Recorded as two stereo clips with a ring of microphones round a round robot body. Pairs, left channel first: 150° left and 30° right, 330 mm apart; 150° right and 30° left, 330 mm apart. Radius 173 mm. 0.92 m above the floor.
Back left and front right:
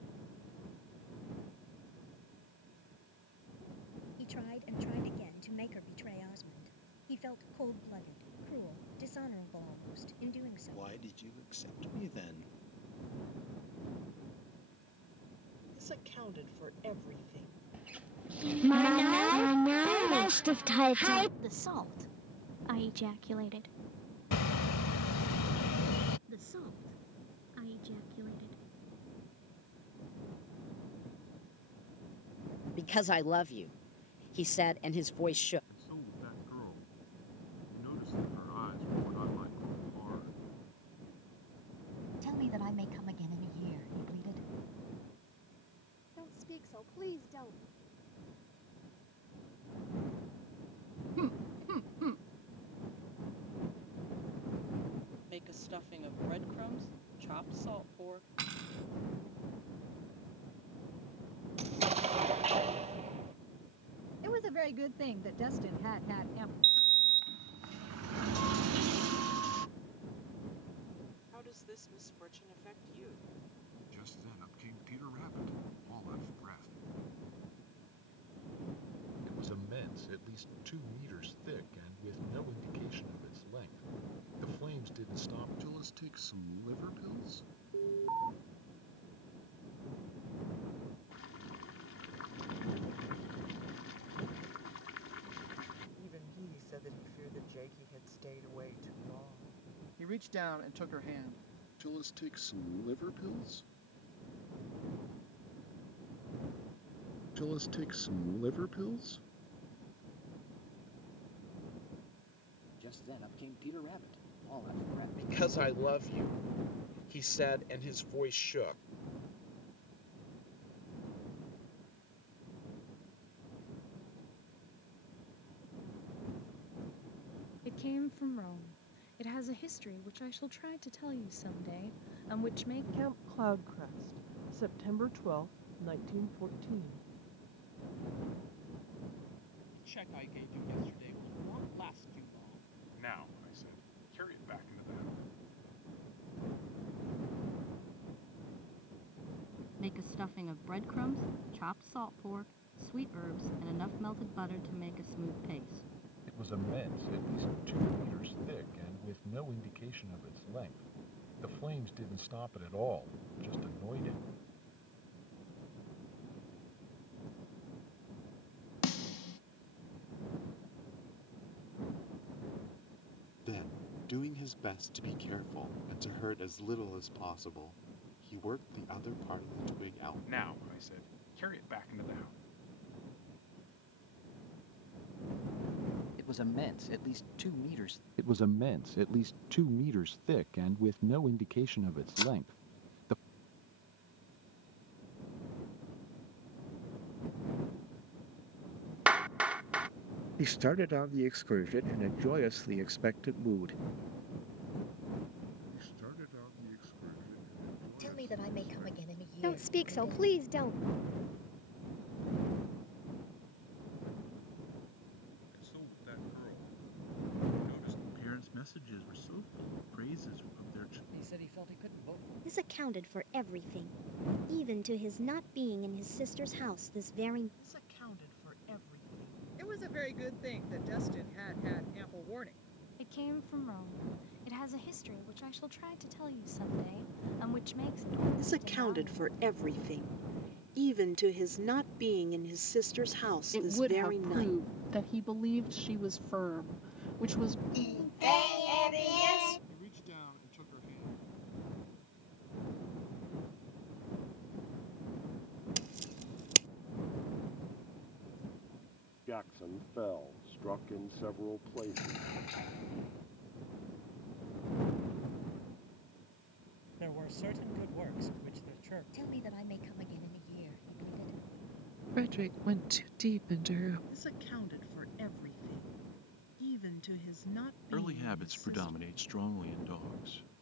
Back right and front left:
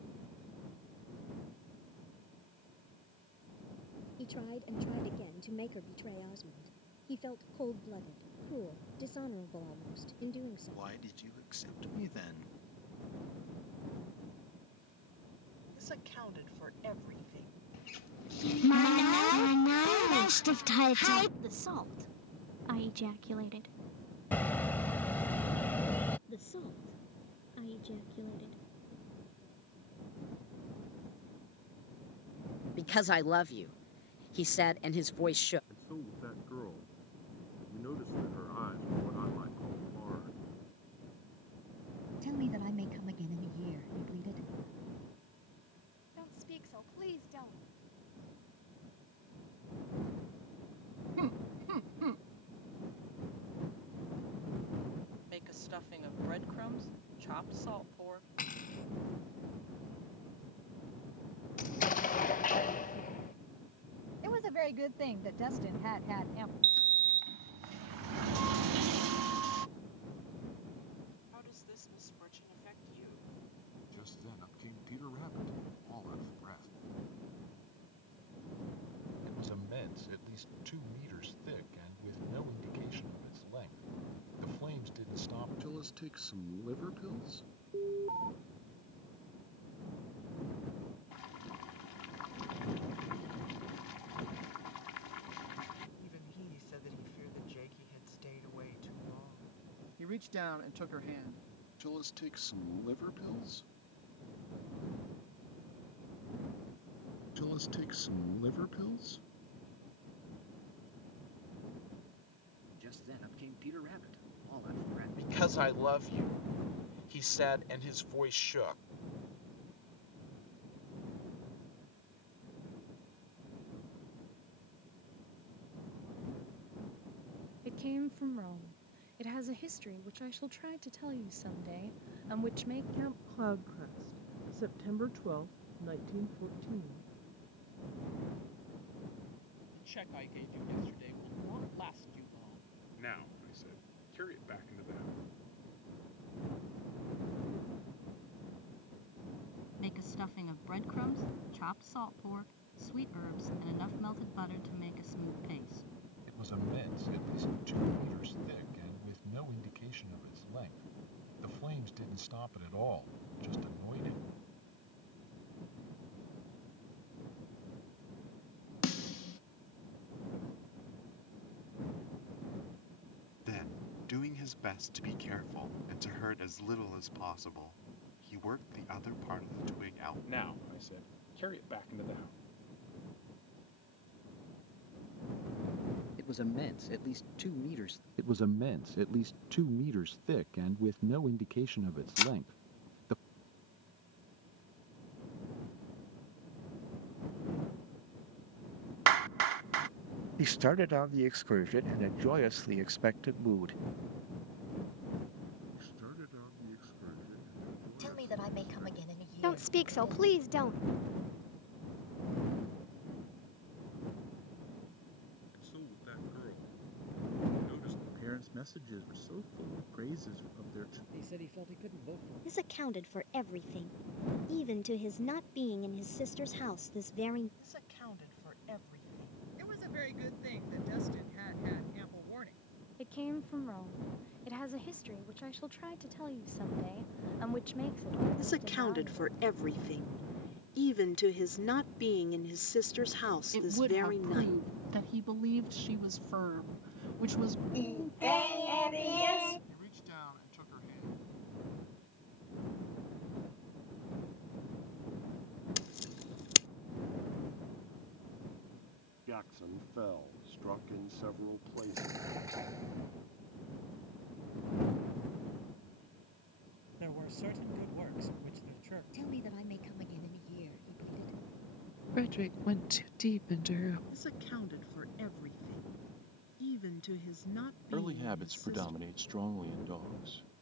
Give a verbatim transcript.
He tried and tried again to make her betray Osmond. He felt cold-blooded, cruel, dishonorable almost, in doing so. Why did you accept me then? This accounted for everything. Best of title. The salt, I ejaculated. The salt, I ejaculated. Because I love you, he said, and his voice shook. And so with that girl, you noticed that her eyes were highlighted with horror. Tell me that I may come again in a year, he pleaded. Don't speak so, please don't. Make a stuffing of breadcrumbs, chopped salt pork. It was a very good thing that Dustin had had ample. How does this misfortune affect you? Just then up came Peter Rabbit, all out of breath. It was immense, at least two meters thick, and with no indication of its length. The flames didn't stop. Shall us take some liver pills? Even he said that he feared that Jakey had stayed away too long. He reached down and took her hand. Shall us take some liver pills? Shall us take some liver pills? Just then up came Peter Rabbit, all out of breath. Because I love you, he said, and his voice shook. It came from Rome. It has a history which I shall try to tell you someday, and which may... Camp Cloudcrest, September twelfth, nineteen fourteen. The check I gave you yesterday will not last you long. Now, I said, carry it back into bed. Make a stuffing of breadcrumbs, chopped salt pork, sweet herbs, and enough melted butter to make a smooth paste. It was immense, at least two meters thick, and with no indication of its length. The flames didn't stop it at all, just annoyed it. Then, doing his best to be careful and to hurt as little as possible, he worked the other part of the twig out. Now, I said, carry it back into the house. It was immense, at least two meters. It was immense, at least two meters thick, and with no indication of its length. The He started on the excursion in a joyously expectant mood. He started on the excursion in a Tell me that I may come again in a year. Don't speak so, please don't. Messages were so full of praises of their ch- He said he felt he couldn't vote for. This accounted for everything, even to his not being in his sister's house this very... This accounted for everything. It was a very good thing that Dustin had had ample warning. It came from Rome. It has a history which I shall try to tell you someday, and which makes it... This accounted for everything, even to his not being in his sister's house it this very night. It would have proved that he believed she was firm, which was... He reached down and took her hand. Jackson fell, struck in several places. There were certain good works which the church... Tell me that I may come again in a year, he pleaded. Frederick went too deep into her... This accounted for everything. Even to his not being... Early habits predominate strongly in dogs.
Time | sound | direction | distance
4.2 | a woman speaking | 135° left | ?
10.7 | a man speaking | 140° right | ?
15.8 | a woman speaking | 40° left | ?
17.7 | a cupboard door | 115° right | ?
21.4 | a woman speaking | 10° right | ?
24.3 | a bird | 125° left | ?
26.3 | a woman speaking | 80° right | ?
32.8 | a woman speaking | 165° right | ?
35.7 | a man speaking | 125° left | ?
42.2 | a woman speaking | 35° right | ?
46.2 | a woman speaking | 130° right | ?
51.2 | laughter | 20° left | ?
55.3 | a woman speaking | 40° left | ?
58.4 | cutlery clinking | 85° right | ?
61.6 | an explosion | 95° right | ?
64.2 | a woman speaking | 15° left | ?
66.6 | a sliding door | 10° left | ?
71.3 | a woman speaking | 120° right | ?
73.9 | a man speaking | 70° right | ?
79.3 | a man speaking | 15° left | ?
85.6 | a man speaking | 55° right | ?
87.7 | an alarm | 40° right | ?
91.1 | boiling | 160° right | ?
96.0 | a woman speaking | 110° right | ?
100.0 | a man speaking | 5° right | ?
101.8 | a man speaking | 160° right | ?
107.4 | a man speaking | 125° right | ?
112.8 | a man speaking | 75° left | ?
115.2 | a woman speaking | 145° right | ?
127.7 | a woman speaking | 90° left | ?
132.9 | a woman speaking | 25° right | ?
139.8 | a woman speaking | 175° right | ?
143.0 | a man speaking | 150° left | ?
149.8 | a woman speaking | 115° right | ?
156.3 | a man speaking | 55° left | ?
168.8 | a snare drum | 160° left | ?
173.4 | a man speaking | 135° right | ?
180.3 | a man speaking | 140° left | ?
186.2 | a man speaking | 150° left | ?
188.2 | a man speaking | 10° right | ?
192.2 | a thud | 135° right | ?
199.1 | a clap | 55° left | ?
200.4 | a man speaking | 30° left | ?
205.7 | a man speaking | 10° right | ?
208.0 | a woman speaking | 145° right | ?
209.4 | a woman speaking | 155° right | ?
215.5 | a man speaking | 160° left | ?
218.1 | a man speaking | 110° left | ?
221.1 | a man speaking | 40° right | ?
222.4 | a woman speaking | 90° right | ?
227.6 | a woman speaking | 165° right | ?
229.6 | a woman speaking | 60° left | ?
233.0 | a woman speaking | 125° left | ?
238.4 | a woman speaking | 95° right | ?
243.5 | a woman speaking | 55° left | ?
247.7 | singing | 125° left | ?
249.7 | a man speaking | 140° right | ?
255.8 | scissors | 95° right | ?
259.3 | a man speaking | 65° left | ?
261.8 | an explosion | 110° left | ?
267.0 | a man speaking | 5° right | ?
269.1 | a woman speaking | 165° left | ?
272.2 | a woman speaking | 90° right | ?
274.1 | a woman speaking | 170° left | ?
277.9 | a man speaking | 105° left | ?